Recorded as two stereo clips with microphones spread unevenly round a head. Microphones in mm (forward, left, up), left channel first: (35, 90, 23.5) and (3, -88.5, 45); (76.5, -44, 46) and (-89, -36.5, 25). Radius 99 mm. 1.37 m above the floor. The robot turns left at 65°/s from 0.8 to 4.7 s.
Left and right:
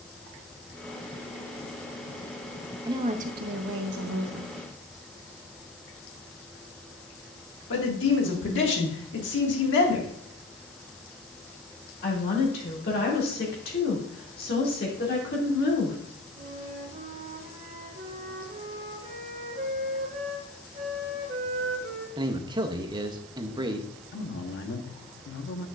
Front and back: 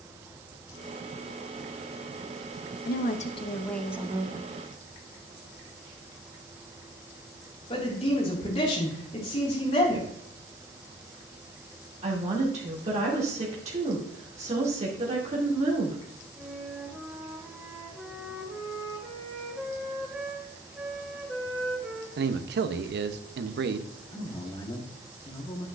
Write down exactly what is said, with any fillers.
I know I took to their ways all over. By the demons of perdition, it seems he meant it. I wanted to, but I was sick too. So sick that I couldn't move. The name of Killy is, in brief, I don't know,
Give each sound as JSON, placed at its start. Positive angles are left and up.
{"t": 2.9, "sound": "a woman speaking", "azimuth_deg": -30, "distance_m": 0.9}
{"t": 7.7, "sound": "a man speaking", "azimuth_deg": 60, "distance_m": 2.0}
{"t": 12.0, "sound": "a woman speaking", "azimuth_deg": 120, "distance_m": 2.5}
{"t": 16.3, "sound": "a flute", "azimuth_deg": -90, "distance_m": 1.4}
{"t": 22.2, "sound": "a man speaking", "azimuth_deg": -170, "distance_m": 0.7}
{"t": 24.1, "sound": "a man speaking", "azimuth_deg": 65, "distance_m": 1.1}